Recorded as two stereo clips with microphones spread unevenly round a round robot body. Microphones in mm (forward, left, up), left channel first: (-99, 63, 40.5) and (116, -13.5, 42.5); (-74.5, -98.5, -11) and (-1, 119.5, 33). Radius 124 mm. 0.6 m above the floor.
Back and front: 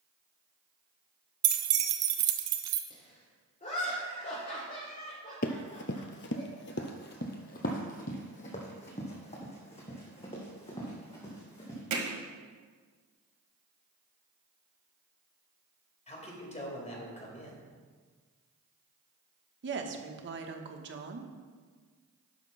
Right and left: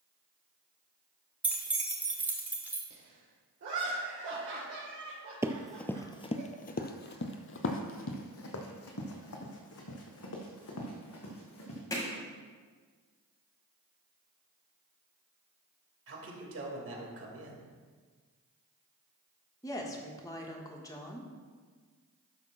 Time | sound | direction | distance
1.4 | keys jangling | 15° right | 0.9 m
2.9 | laughter | 105° left | 2.5 m
5.4 | running footsteps | 130° left | 0.7 m
11.9 | hammering | 30° right | 1.6 m
16.1 | a man speaking | 105° left | 3 m
19.6 | a woman speaking | 45° right | 1.1 m